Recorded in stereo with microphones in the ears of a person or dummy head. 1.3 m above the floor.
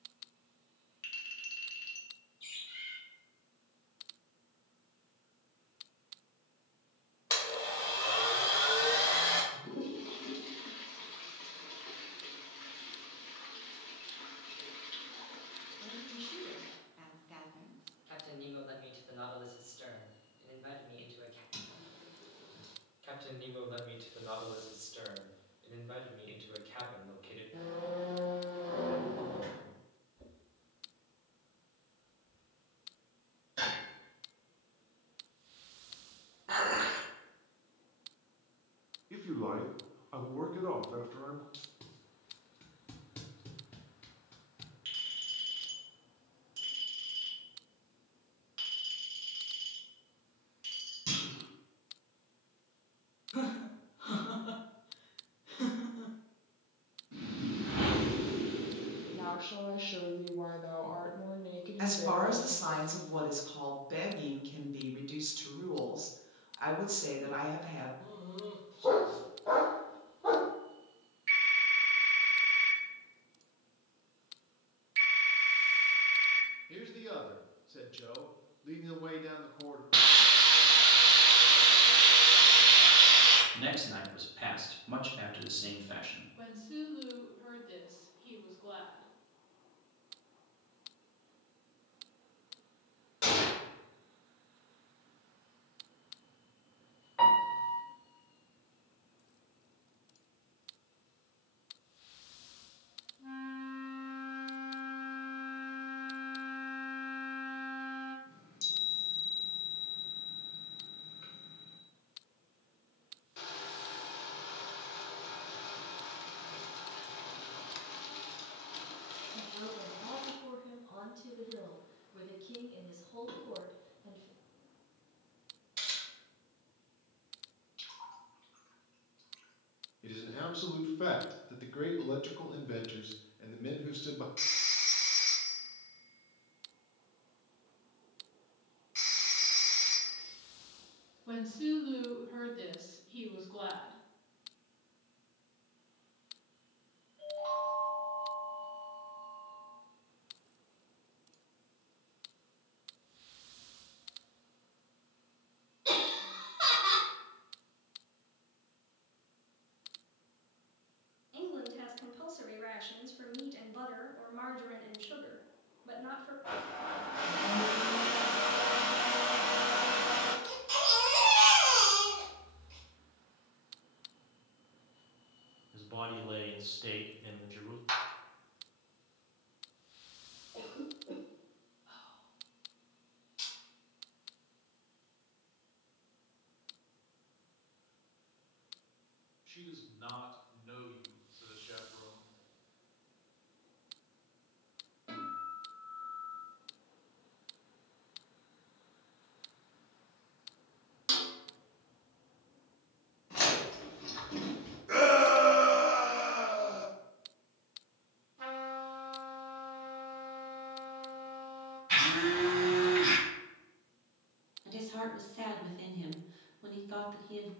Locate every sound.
1.0 s a clink: 60° left (ahead or behind), 0.7 m
2.4 s a bird: 50° left (ahead or behind), 1.2 m
7.3 s a blender: 15° left (ahead or behind), 0.9 m
9.5 s a toilet flushing: 45° left (ahead or behind), 1.1 m
15.8 s a woman speaking: centre (ahead or behind), 0.7 m
18.1 s a man speaking: 70° right (ahead or behind), 1.4 m
21.5 s footsteps: 35° right (ahead or behind), 1.8 m; by 22.7 s 20° right (ahead or behind), 1.8 m
23.0 s a man speaking: 35° right (ahead or behind), 1.4 m
27.5 s a squeak: 25° right (ahead or behind), 1.9 m
30.2 s knocking: 70° right (ahead or behind), 1.4 m
36.5 s dishes clattering: 55° right (ahead or behind), 0.7 m
39.1 s a man speaking: 10° right (ahead or behind), 0.6 m
41.5 s tape being pulled: 5° left (ahead or behind), 0.6 m
44.9 s a clink: 75° right (ahead or behind), 1.2 m
51.1 s a clunk: 50° right (ahead or behind), 0.7 m
53.3 s laughter: 30° left (ahead or behind), 0.8 m
57.1 s a whoosh: 75° right (ahead or behind), 1.2 m
59.1 s a woman speaking: 20° left (ahead or behind), 0.6 m
61.8 s a woman speaking: 55° right (ahead or behind), 0.7 m
68.0 s a dog barking: centre (ahead or behind), 1.0 m
71.3 s a phone ringing: 65° right (ahead or behind), 1.4 m
76.7 s a man speaking: centre (ahead or behind), 0.6 m
79.9 s a hiss: 25° right (ahead or behind), 0.5 m
83.5 s a man speaking: 30° right (ahead or behind), 0.9 m
86.4 s a woman speaking: 75° right (ahead or behind), 1.5 m
93.2 s a gunshot: 60° left (ahead or behind), 1.0 m
97.2 s a piano: 10° left (ahead or behind), 0.9 m
103.2 s a flute: 5° right (ahead or behind), 0.7 m
108.3 s a chime: 50° left (ahead or behind), 0.7 m
113.4 s crushing: 55° left (ahead or behind), 0.6 m
119.3 s a woman speaking: 25° right (ahead or behind), 1.7 m
123.3 s dishes clattering: 70° right (ahead or behind), 1.4 m
125.8 s a camera shutter: 55° right (ahead or behind), 1.2 m
127.8 s a splash: 10° left (ahead or behind), 1.2 m
130.0 s a man speaking: 40° left (ahead or behind), 0.6 m
134.4 s a phone ringing: 15° left (ahead or behind), 0.8 m
141.3 s a woman speaking: 15° right (ahead or behind), 1.3 m
147.2 s a chime: 70° right (ahead or behind), 1.8 m
155.8 s laughter: 20° right (ahead or behind), 0.9 m
161.3 s a woman speaking: 65° right (ahead or behind), 0.8 m
166.4 s a blender: 5° left (ahead or behind), 0.8 m
170.4 s a baby crying: 70° right (ahead or behind), 1.3 m
175.7 s a man speaking: 20° right (ahead or behind), 0.5 m
177.9 s a clap: 90° right, 1.7 m
180.5 s a cough: 10° right (ahead or behind), 1.1 m
181.9 s whispering: 65° right (ahead or behind), 1.4 m
183.4 s a camera shutter: 40° left (ahead or behind), 0.8 m
189.5 s a man speaking: 75° right (ahead or behind), 1.4 m
195.1 s a guitar: 15° right (ahead or behind), 1.0 m
201.1 s a snare drum: 60° right (ahead or behind), 0.6 m
203.3 s chewing: 45° left (ahead or behind), 1.2 m
204.9 s a shout: 70° right (ahead or behind), 1.6 m
208.4 s a trumpet: 45° right (ahead or behind), 0.8 m
211.9 s a blender: 45° right (ahead or behind), 1.6 m
214.7 s a woman speaking: 65° right (ahead or behind), 1.2 m